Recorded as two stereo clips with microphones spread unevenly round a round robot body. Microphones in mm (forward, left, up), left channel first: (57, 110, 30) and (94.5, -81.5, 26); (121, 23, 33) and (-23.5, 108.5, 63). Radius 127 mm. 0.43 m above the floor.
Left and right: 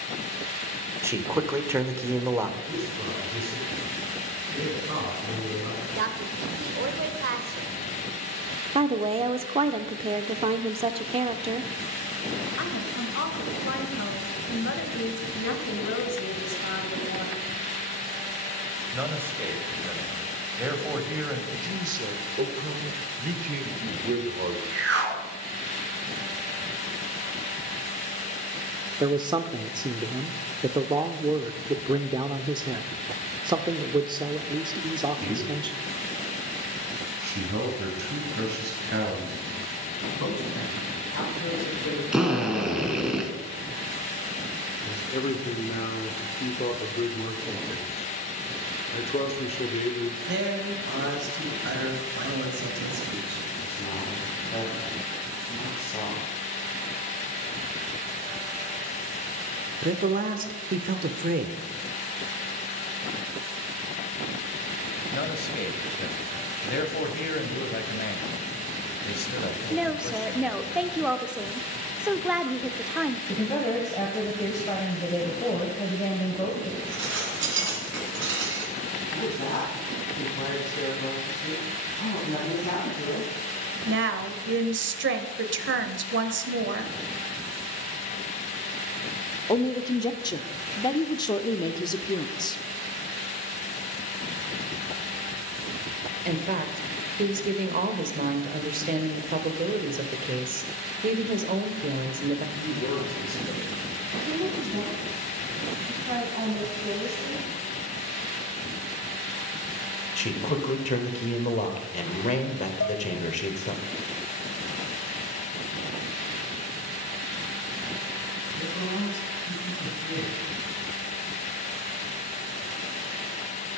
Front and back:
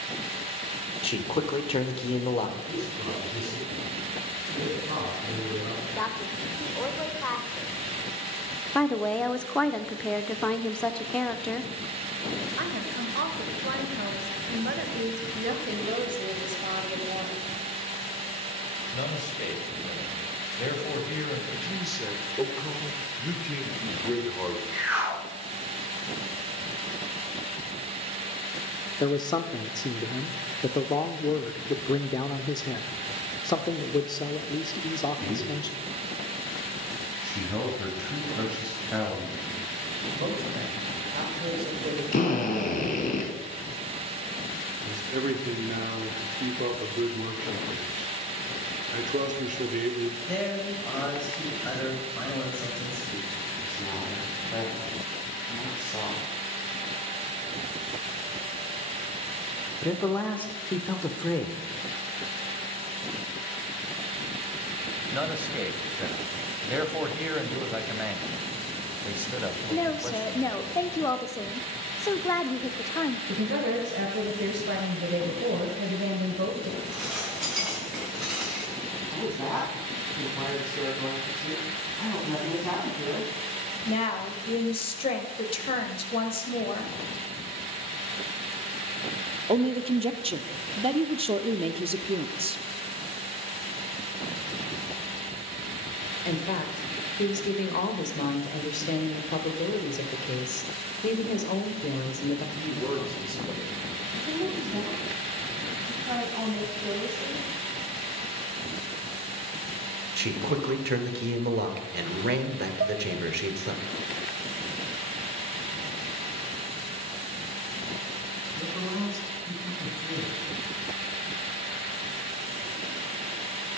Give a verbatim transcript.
She quickly turned the key in the lock. By the way, I was quite unprepared to find him such a character. I have some awful flying colors, and Mother used nothing rosy in this found in them. None escaped, Lieutenant. Therefore, here at the G set, O'Connell, you came to great heart. There was something, it seemed to him, that the wrong word would bring down on his head. Something that would so at least ease off his tension. She held her two precious talons. Both of them. There's everything now to keep up a good work ethic. I trust we shall be able to... There was to utter final acceptance speech. It's not perfect, not soft. But at the last, he felt afraid. None escaped, Lieutenant. Therefore, hear and do as I command. They stood up. No, sir, no. Thank you all the same. So glad we hit the time. The Confederates, after the fierce fighting the day before, had abandoned both gates. What was that? Inquired Sarah Blankfeet. I hope nothing has happened to it. Now, Union's strength returns once more. Only the conjecture that he would shortly make his appearance. In fact, he was giving all his mind to understanding the probabilities of the case, leaving his own feelings in the back of the words he spoke. And what was that? Because I make carelessly. She quickly turned the key in the lock and ran back to the chamber she had sought.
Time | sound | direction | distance
1.0 | a man speaking | 5° right | 1.9 m
2.6 | a man speaking | 145° right | 5 m
5.9 | a woman speaking | 105° right | 1.4 m
8.8 | a woman speaking | 90° right | 0.8 m
12.6 | a woman speaking | 135° left | 2.0 m
15.3 | a woman speaking | 110° left | 2.5 m
18.9 | a man speaking | straight ahead | 3 m
21.5 | a man speaking | 110° right | 1.6 m
24.7 | a whoosh | 125° right | 3 m
29.0 | a man speaking | 30° right | 0.9 m
35.2 | a man speaking | 120° right | 3 m
40.1 | a man speaking | 115° left | 2.5 m
42.1 | a drill | 10° left | 3.5 m
44.9 | a man speaking | 140° left | 1.2 m
50.3 | a man speaking | 110° right | 3.5 m
53.6 | a man speaking | 45° left | 3.5 m
59.8 | a man speaking | 95° right | 1.0 m
65.1 | a man speaking | 65° left | 2 m
69.7 | a woman speaking | straight ahead | 1.0 m
73.3 | a woman speaking | straight behind | 1.9 m
76.8 | dishes clattering | 120° right | 3 m
79.1 | a man speaking | 50° left | 5 m
83.8 | a woman speaking | 80° right | 1.7 m
89.5 | a woman speaking | 135° left | 0.9 m
96.2 | a woman speaking | 45° right | 1.7 m
102.5 | a man speaking | 60° left | 8 m
104.2 | a woman speaking | 140° right | 3.5 m
110.2 | a man speaking | 150° left | 1.7 m
112.8 | dishes clattering | 135° left | 1.6 m
118.5 | a man speaking | 75° left | 8 m